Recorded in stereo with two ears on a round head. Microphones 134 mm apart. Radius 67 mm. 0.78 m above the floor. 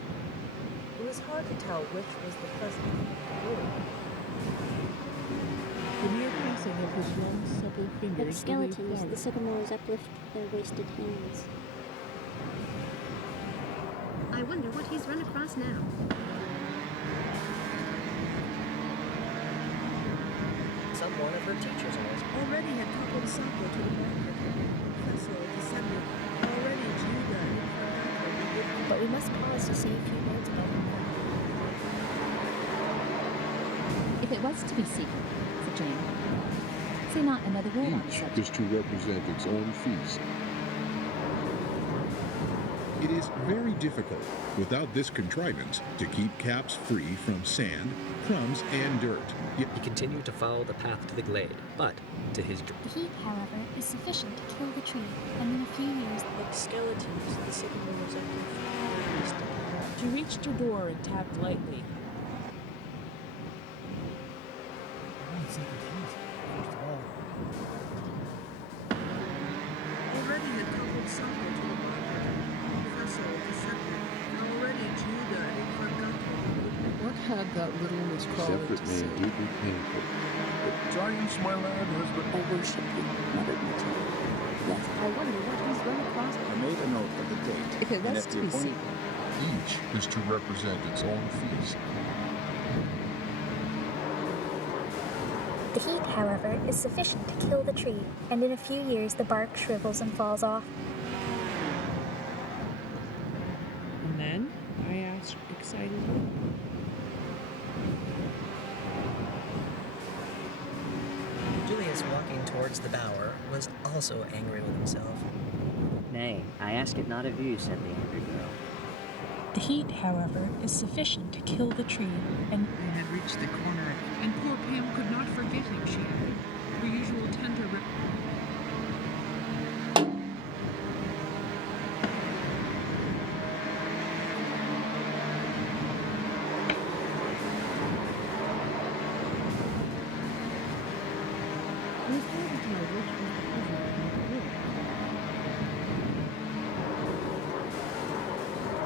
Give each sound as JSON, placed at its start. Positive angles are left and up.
{"t": 0.9, "sound": "a woman speaking", "side_deg": 25}
{"t": 6.0, "sound": "a woman speaking", "side_deg": 65}
{"t": 8.2, "sound": "a woman speaking", "side_deg": 55}
{"t": 14.3, "sound": "a woman speaking", "side_deg": 60}
{"t": 20.9, "sound": "a man speaking", "side_deg": 50}
{"t": 22.3, "sound": "a woman speaking", "side_deg": 50}
{"t": 28.9, "sound": "a woman speaking", "side_deg": 65}
{"t": 34.2, "sound": "a woman speaking", "side_deg": -30}
{"t": 37.8, "sound": "a man speaking", "side_deg": 40}
{"t": 43.0, "sound": "a man speaking", "side_deg": 55}
{"t": 49.8, "sound": "a man speaking", "side_deg": -80}
{"t": 52.8, "sound": "a woman speaking", "side_deg": 25}
{"t": 56.4, "sound": "a woman speaking", "side_deg": -60}
{"t": 60.0, "sound": "a woman speaking", "side_deg": 35}
{"t": 65.2, "sound": "a man speaking", "side_deg": 50}
{"t": 70.1, "sound": "a woman speaking", "side_deg": 75}
{"t": 77.0, "sound": "a woman speaking", "side_deg": -25}
{"t": 78.3, "sound": "a man speaking", "side_deg": 70}
{"t": 80.9, "sound": "a man speaking", "side_deg": 15}
{"t": 82.3, "sound": "a woman speaking", "side_deg": -25}
{"t": 85.0, "sound": "a woman speaking", "side_deg": -20}
{"t": 86.5, "sound": "a man speaking", "side_deg": -30}
{"t": 87.8, "sound": "a woman speaking", "side_deg": 20}
{"t": 89.4, "sound": "a man speaking", "side_deg": -30}
{"t": 95.7, "sound": "a woman speaking", "side_deg": -15}
{"t": 104.0, "sound": "a woman speaking", "side_deg": 45}
{"t": 111.7, "sound": "a man speaking", "side_deg": 80}
{"t": 116.1, "sound": "a man speaking", "side_deg": -15}
{"t": 119.5, "sound": "a woman speaking", "side_deg": 40}
{"t": 122.8, "sound": "a woman speaking", "side_deg": 80}
{"t": 124.2, "sound": "a woman speaking", "side_deg": 70}
{"t": 130.0, "sound": "a snare drum", "side_deg": -35}
{"t": 136.7, "sound": "a cupboard door", "side_deg": 45}
{"t": 142.0, "sound": "a woman speaking", "side_deg": 35}